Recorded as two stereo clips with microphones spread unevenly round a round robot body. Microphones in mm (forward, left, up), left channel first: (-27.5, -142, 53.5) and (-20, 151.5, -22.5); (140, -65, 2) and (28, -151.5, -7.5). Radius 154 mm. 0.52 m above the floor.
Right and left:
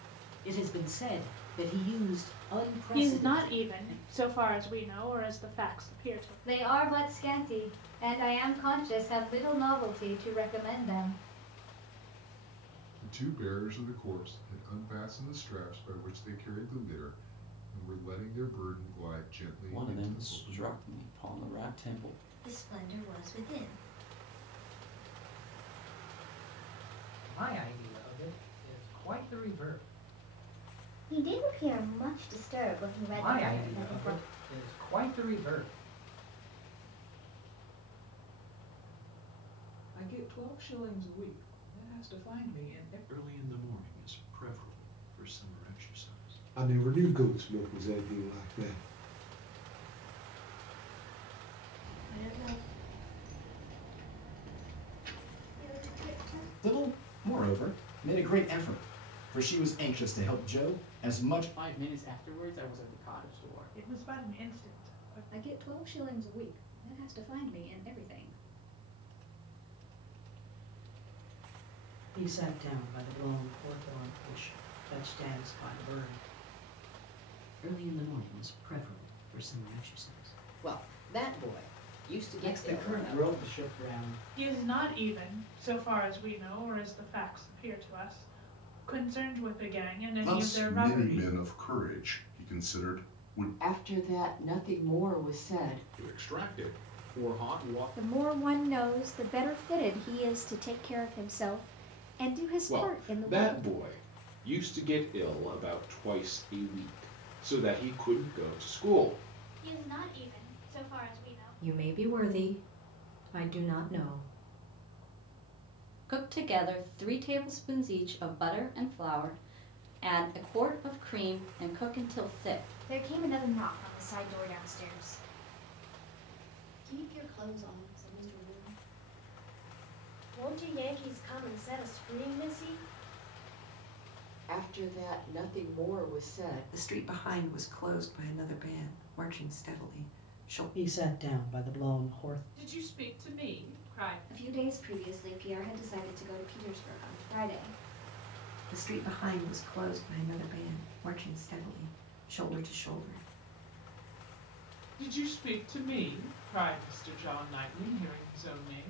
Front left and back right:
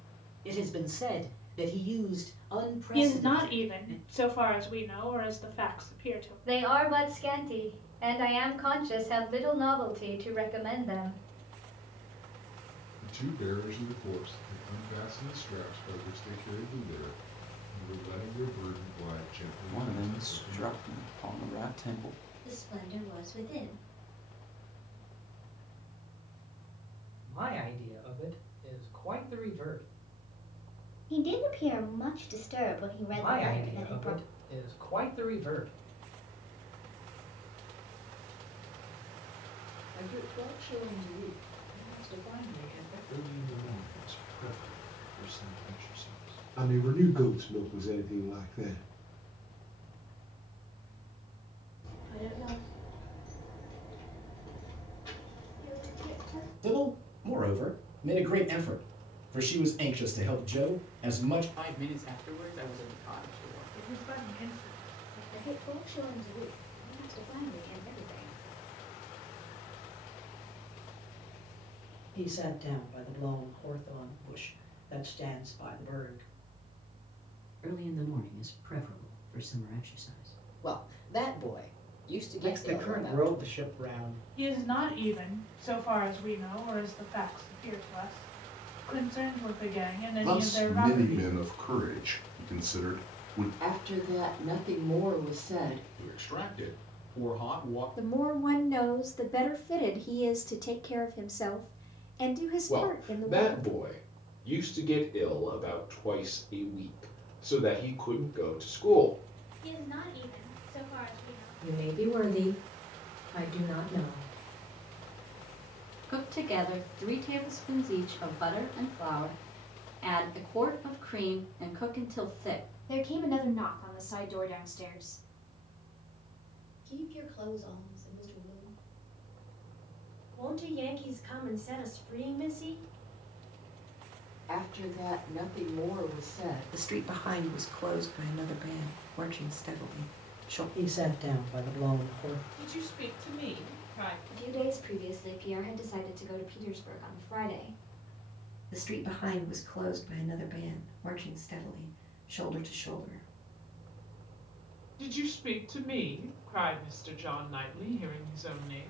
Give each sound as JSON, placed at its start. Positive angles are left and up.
{"t": 0.5, "sound": "a man speaking", "azimuth_deg": -145, "distance_m": 1.1}
{"t": 2.9, "sound": "a woman speaking", "azimuth_deg": 40, "distance_m": 0.8}
{"t": 6.5, "sound": "a woman speaking", "azimuth_deg": -165, "distance_m": 1.8}
{"t": 13.0, "sound": "a man speaking", "azimuth_deg": 75, "distance_m": 3.0}
{"t": 19.7, "sound": "a man speaking", "azimuth_deg": -10, "distance_m": 0.8}
{"t": 22.4, "sound": "a woman speaking", "azimuth_deg": 125, "distance_m": 2.0}
{"t": 27.3, "sound": "a man speaking", "azimuth_deg": -135, "distance_m": 1.6}
{"t": 31.1, "sound": "a woman speaking", "azimuth_deg": 25, "distance_m": 0.9}
{"t": 33.1, "sound": "a man speaking", "azimuth_deg": 100, "distance_m": 2.0}
{"t": 40.0, "sound": "a woman speaking", "azimuth_deg": -145, "distance_m": 1.3}
{"t": 43.1, "sound": "a man speaking", "azimuth_deg": 50, "distance_m": 2.5}
{"t": 46.6, "sound": "a man speaking", "azimuth_deg": 155, "distance_m": 1.1}
{"t": 51.8, "sound": "a child speaking", "azimuth_deg": 110, "distance_m": 0.8}
{"t": 56.6, "sound": "a man speaking", "azimuth_deg": -120, "distance_m": 1.9}
{"t": 61.6, "sound": "a man speaking", "azimuth_deg": 180, "distance_m": 1.6}
{"t": 63.8, "sound": "a woman speaking", "azimuth_deg": 120, "distance_m": 1.2}
{"t": 65.3, "sound": "a woman speaking", "azimuth_deg": 90, "distance_m": 1.4}
{"t": 72.2, "sound": "a man speaking", "azimuth_deg": 75, "distance_m": 2.5}
{"t": 77.6, "sound": "a man speaking", "azimuth_deg": 155, "distance_m": 2.0}
{"t": 80.6, "sound": "a man speaking", "azimuth_deg": 35, "distance_m": 0.9}
{"t": 82.4, "sound": "a man speaking", "azimuth_deg": -140, "distance_m": 1.9}
{"t": 84.4, "sound": "a woman speaking", "azimuth_deg": 125, "distance_m": 2.0}
{"t": 90.2, "sound": "a man speaking", "azimuth_deg": -110, "distance_m": 1.6}
{"t": 93.6, "sound": "a woman speaking", "azimuth_deg": -120, "distance_m": 1.7}
{"t": 96.0, "sound": "a man speaking", "azimuth_deg": 60, "distance_m": 1.2}
{"t": 98.0, "sound": "a woman speaking", "azimuth_deg": 65, "distance_m": 0.6}
{"t": 102.7, "sound": "a man speaking", "azimuth_deg": 100, "distance_m": 0.9}
{"t": 109.6, "sound": "a woman speaking", "azimuth_deg": 80, "distance_m": 1.9}
{"t": 111.6, "sound": "a woman speaking", "azimuth_deg": 125, "distance_m": 1.0}
{"t": 116.1, "sound": "a woman speaking", "azimuth_deg": 145, "distance_m": 1.0}
{"t": 122.9, "sound": "a woman speaking", "azimuth_deg": 15, "distance_m": 1.2}
{"t": 126.8, "sound": "a woman speaking", "azimuth_deg": 75, "distance_m": 2.5}
{"t": 130.3, "sound": "a woman speaking", "azimuth_deg": 180, "distance_m": 2.0}
{"t": 134.5, "sound": "a woman speaking", "azimuth_deg": 155, "distance_m": 1.8}
{"t": 136.7, "sound": "a woman speaking", "azimuth_deg": -110, "distance_m": 1.0}
{"t": 140.8, "sound": "a man speaking", "azimuth_deg": -165, "distance_m": 1.0}
{"t": 142.6, "sound": "a woman speaking", "azimuth_deg": 70, "distance_m": 1.8}
{"t": 144.3, "sound": "a woman speaking", "azimuth_deg": 100, "distance_m": 1.6}
{"t": 148.7, "sound": "a woman speaking", "azimuth_deg": 65, "distance_m": 2.5}
{"t": 155.0, "sound": "a woman speaking", "azimuth_deg": -175, "distance_m": 1.5}